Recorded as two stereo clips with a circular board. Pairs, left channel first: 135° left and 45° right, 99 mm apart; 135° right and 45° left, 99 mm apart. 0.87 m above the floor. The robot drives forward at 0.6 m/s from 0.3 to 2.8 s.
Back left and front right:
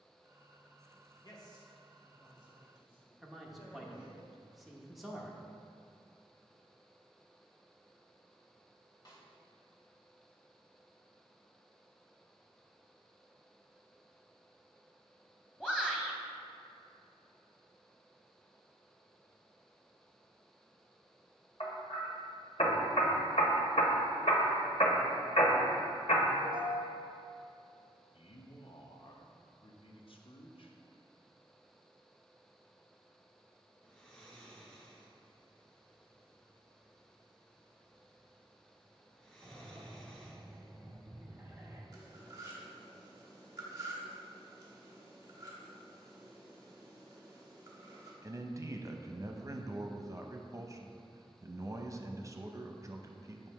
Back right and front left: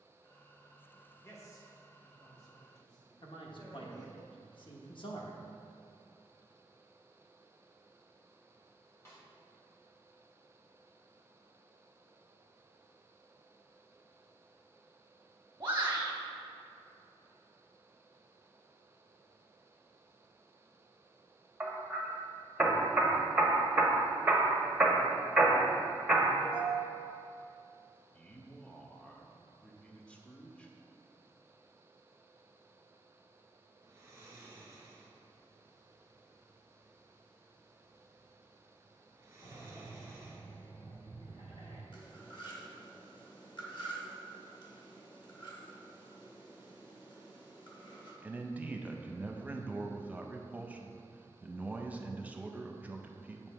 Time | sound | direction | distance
1.2 | a man speaking | 175° left | 1.1 m
3.2 | a man speaking | 135° right | 0.9 m
9.1 | a snare drum | 170° left | 1.4 m
15.6 | a shout | 70° left | 0.6 m
21.6 | hammering | 120° left | 0.9 m
26.4 | a ringtone | 90° right | 1.7 m
28.1 | a man speaking | 145° left | 0.7 m
33.8 | snoring | 70° left | 1.0 m
39.4 | breathing | 110° right | 1.0 m
41.9 | cutlery clinking | 100° right | 1.3 m
48.2 | a man speaking | 20° right | 0.5 m